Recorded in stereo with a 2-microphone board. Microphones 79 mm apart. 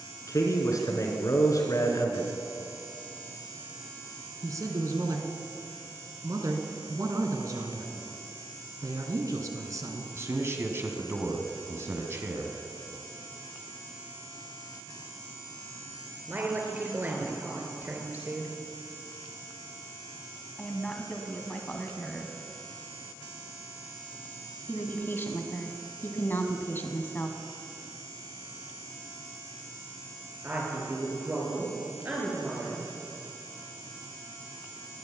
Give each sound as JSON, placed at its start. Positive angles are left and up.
{"t": 0.3, "sound": "a man speaking", "side_deg": 50, "distance_m": 2.0}
{"t": 4.4, "sound": "a man speaking", "side_deg": -45, "distance_m": 1.8}
{"t": 10.1, "sound": "a man speaking", "side_deg": -35, "distance_m": 1.6}
{"t": 16.3, "sound": "a woman speaking", "side_deg": -25, "distance_m": 3.0}
{"t": 20.6, "sound": "a woman speaking", "side_deg": 20, "distance_m": 1.0}
{"t": 24.7, "sound": "a woman speaking", "side_deg": 30, "distance_m": 1.3}
{"t": 30.4, "sound": "a woman speaking", "side_deg": -25, "distance_m": 4.0}